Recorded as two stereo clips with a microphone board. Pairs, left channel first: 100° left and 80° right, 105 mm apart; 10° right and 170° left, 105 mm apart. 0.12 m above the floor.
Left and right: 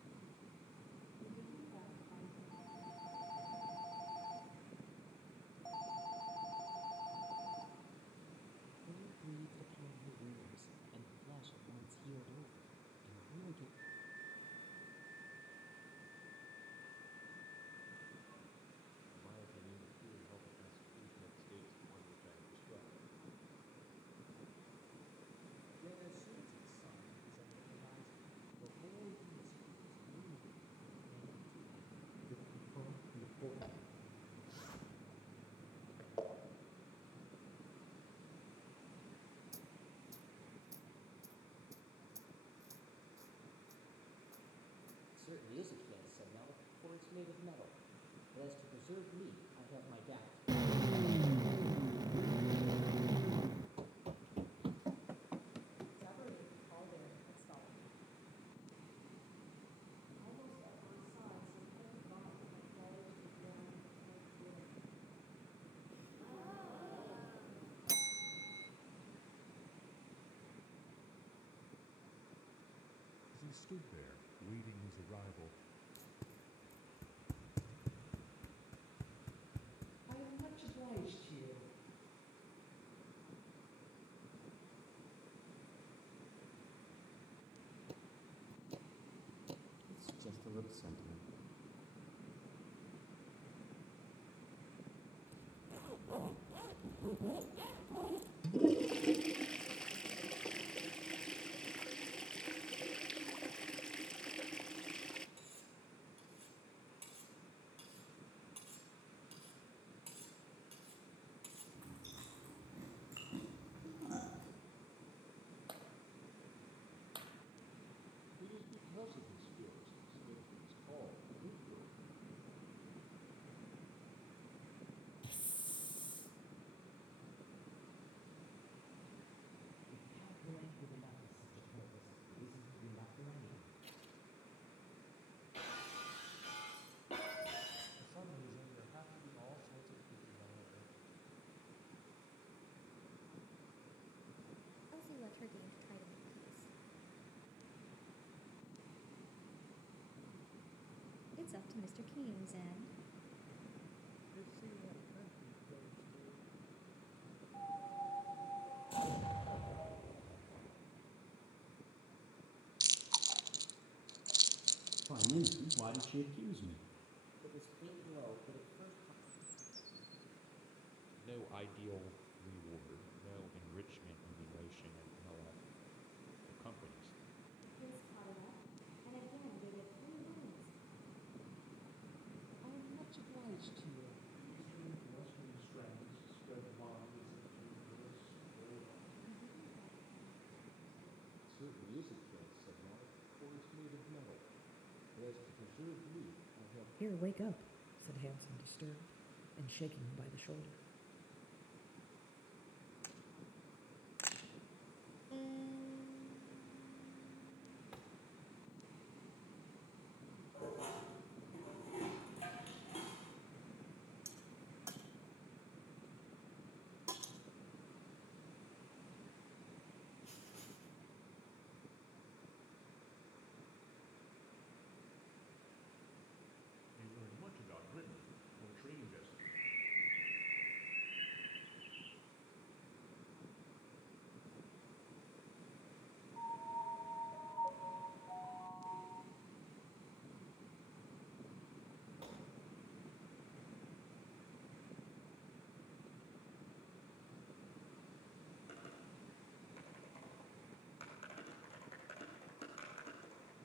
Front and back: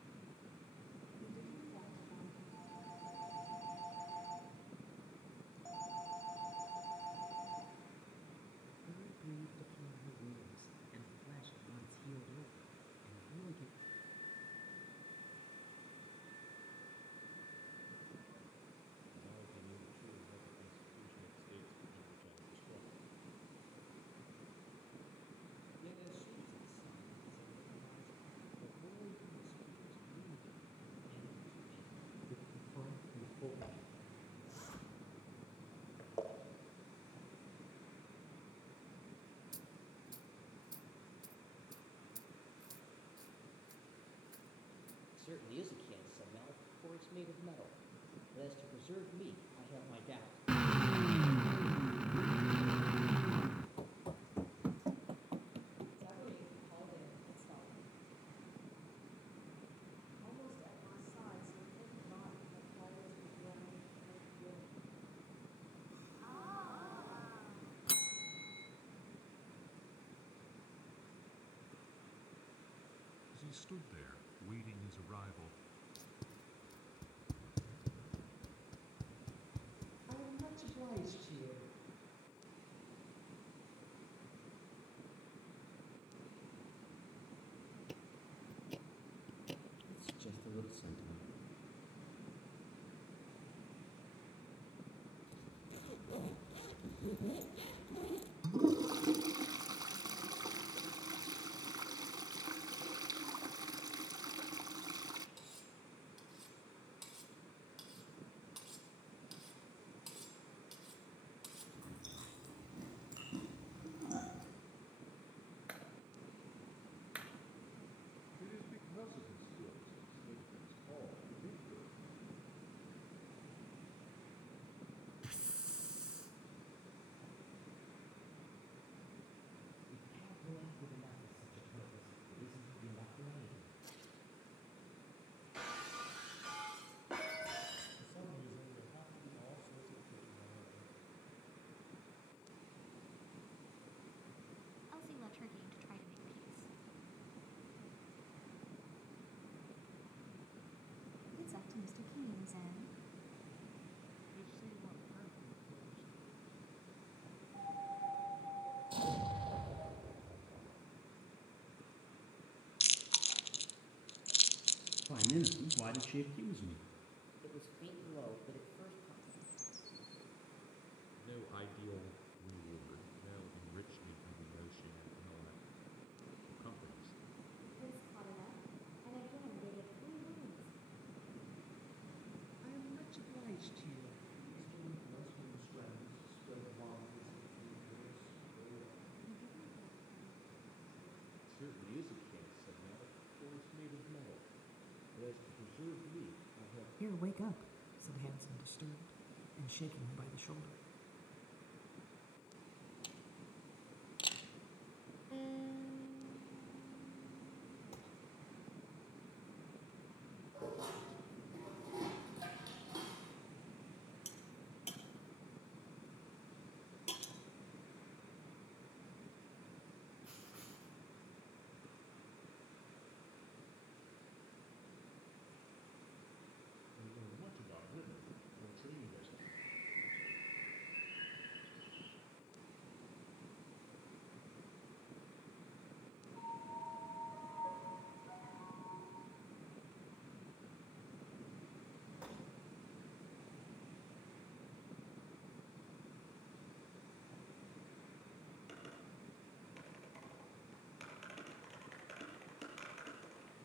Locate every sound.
1.2 s a woman speaking: 45° left, 7.5 m
2.5 s a phone ringing: 50° left, 2 m
8.7 s a woman speaking: 85° right, 2.5 m
13.8 s a flute: 175° left, 5 m
19.1 s a man speaking: straight behind, 3 m
25.8 s a man speaking: 15° right, 3 m
32.3 s a man speaking: 60° left, 6 m
33.6 s a zipper: 50° left, 4 m
39.5 s a dropped coin: 135° right, 0.6 m
45.2 s a man speaking: 110° right, 4 m
50.5 s a drill: 110° right, 0.8 m
53.8 s running footsteps: 45° right, 0.9 m; by 56.5 s 175° right, 1.8 m
56.0 s a woman speaking: 140° left, 4.5 m
60.2 s a woman speaking: 120° right, 7.5 m
65.9 s a gasp: 135° right, 1.4 m
67.9 s a bell: 30° right, 0.6 m
73.3 s a man speaking: 85° left, 1.2 m
76.0 s tape being pulled: 40° left, 1.1 m
80.1 s a woman speaking: 110° left, 8 m
87.9 s ticking: 100° right, 0.6 m
89.9 s a man speaking: 25° right, 3.5 m
95.3 s a zipper: 10° right, 1.1 m
98.4 s a toilet flushing: straight behind, 0.9 m
105.4 s cutlery clinking: 105° right, 3.5 m
111.8 s chewing: 140° right, 6 m
115.7 s a clap: 115° right, 2 m
118.4 s a man speaking: 85° right, 2.5 m
125.2 s a hiss: 90° left, 1.8 m
129.9 s a man speaking: 90° left, 4 m
133.8 s scissors: 65° right, 4 m
135.5 s breaking glass: 85° left, 6.5 m
138.0 s a man speaking: 35° right, 3.5 m
144.9 s a woman speaking: 95° left, 1.4 m
151.4 s a woman speaking: 170° right, 1.7 m
154.3 s a man speaking: 95° left, 1.5 m
157.5 s a piano: 160° left, 5 m
158.9 s an explosion: 135° left, 1.5 m
162.8 s chewing: 30° right, 0.6 m
165.1 s a man speaking: 90° right, 2.5 m
167.4 s a man speaking: 85° right, 4.5 m
169.2 s a bird: 20° right, 0.6 m
171.2 s a man speaking: 10° left, 1.9 m
177.6 s a woman speaking: 95° left, 5.5 m
182.6 s a woman speaking: 110° right, 2.5 m
184.3 s a man speaking: 135° left, 9 m
189.3 s a woman speaking: 70° left, 3.5 m
191.5 s a man speaking: 110° right, 2.5 m
197.0 s a man speaking: 45° left, 1.3 m
203.0 s a camera shutter: 30° left, 1.0 m
205.3 s a guitar: 75° left, 6 m
207.9 s a gunshot: 5° left, 3.5 m
210.5 s dishes clattering: 115° left, 4.5 m
214.2 s a crack: 15° right, 2 m
220.2 s writing: 90° left, 8.5 m
227.0 s a man speaking: 160° right, 5 m
229.4 s a bird: 60° right, 1.0 m
236.4 s a piano: 60° left, 1.6 m
242.2 s a gunshot: 110° right, 8 m
248.7 s typing on a keyboard: 80° left, 5 m